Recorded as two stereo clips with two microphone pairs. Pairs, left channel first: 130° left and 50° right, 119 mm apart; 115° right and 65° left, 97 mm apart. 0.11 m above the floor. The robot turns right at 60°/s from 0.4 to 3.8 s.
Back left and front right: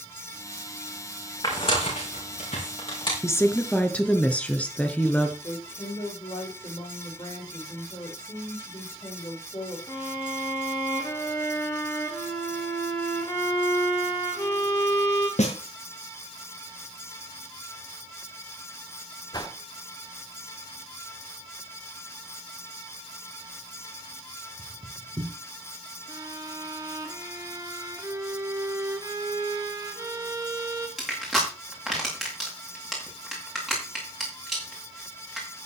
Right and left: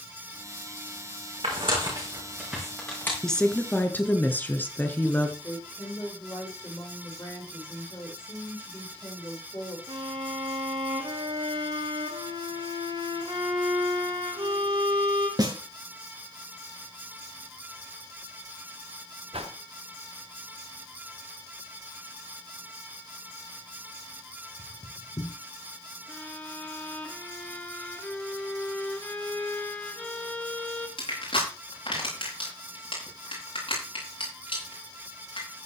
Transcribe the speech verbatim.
He signified to the mistress that he loved. They kindled lights among the branches until it seemed to be tangled full.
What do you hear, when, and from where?
1.4 s tearing paper: 75° left, 5.5 m; by 3.1 s 175° left, 5.5 m
3.2 s a woman speaking: 160° left, 1.4 m; by 5.3 s 170° right, 1.4 m
5.4 s a woman speaking: straight behind, 7 m
9.9 s a violin: 70° left, 3.5 m
15.4 s a snare drum: 110° left, 3.5 m
19.3 s a whoosh: 75° left, 2 m
24.6 s footsteps: 95° right, 3.5 m
26.1 s a violin: 60° right, 1.3 m
31.0 s crushing: 145° right, 7 m